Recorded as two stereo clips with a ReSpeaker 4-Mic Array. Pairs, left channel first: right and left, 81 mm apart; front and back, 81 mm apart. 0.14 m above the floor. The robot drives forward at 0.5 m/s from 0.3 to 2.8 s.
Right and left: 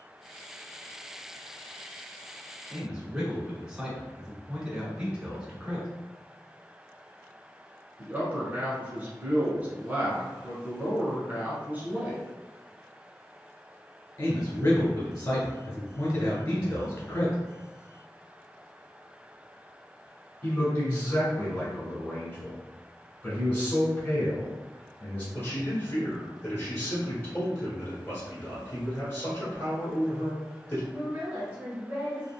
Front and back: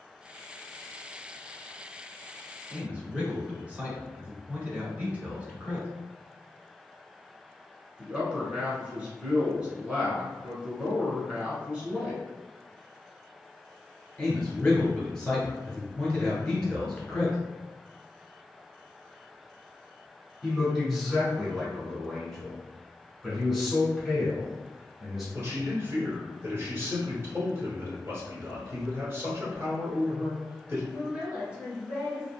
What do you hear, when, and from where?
2.7 s a man speaking: 150° left, 1.1 m; by 5.9 s 155° left, 1.1 m
8.0 s a man speaking: 120° left, 1.2 m
14.2 s a man speaking: 80° right, 1.2 m
20.4 s a man speaking: 100° right, 1.3 m
25.3 s a man speaking: 140° right, 1.7 m
30.9 s a woman speaking: 135° left, 1.7 m